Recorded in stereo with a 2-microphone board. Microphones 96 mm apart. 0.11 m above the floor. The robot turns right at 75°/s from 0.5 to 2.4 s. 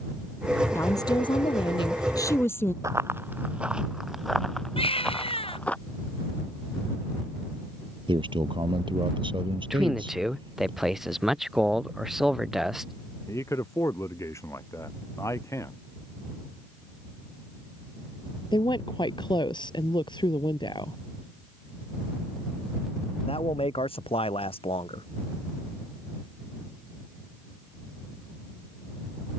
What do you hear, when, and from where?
0.8 s a woman speaking: 30° left; by 2.7 s 155° left
2.8 s running footsteps: 35° right (ahead or behind); by 5.8 s 15° left (ahead or behind)
4.8 s a baby crying: 75° left (ahead or behind)
8.1 s a man speaking: 60° right (ahead or behind)
9.7 s a man speaking: 5° right (ahead or behind)
13.3 s a man speaking: 30° left (ahead or behind)
18.5 s a woman speaking: 55° left (ahead or behind)
23.3 s a man speaking: 80° left